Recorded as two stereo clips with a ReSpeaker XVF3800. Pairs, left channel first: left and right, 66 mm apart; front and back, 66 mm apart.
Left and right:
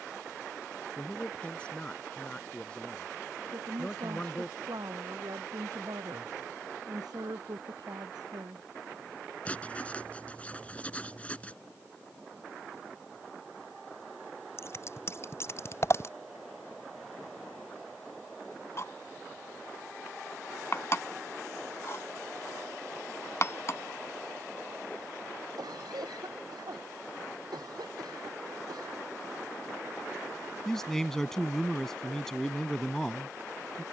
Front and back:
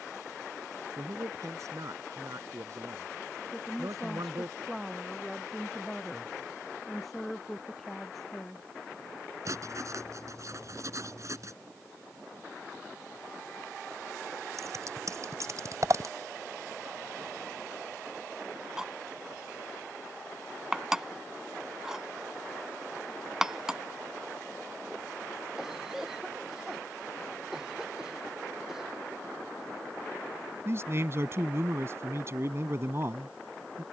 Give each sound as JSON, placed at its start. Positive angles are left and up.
{"t": 1.0, "sound": "a man speaking", "azimuth_deg": 160}
{"t": 3.5, "sound": "a woman speaking", "azimuth_deg": -85}
{"t": 9.4, "sound": "writing", "azimuth_deg": 155}
{"t": 14.6, "sound": "scissors", "azimuth_deg": 140}
{"t": 18.8, "sound": "cutlery clinking", "azimuth_deg": 100}
{"t": 25.6, "sound": "a cough", "azimuth_deg": -95}
{"t": 30.6, "sound": "a man speaking", "azimuth_deg": 170}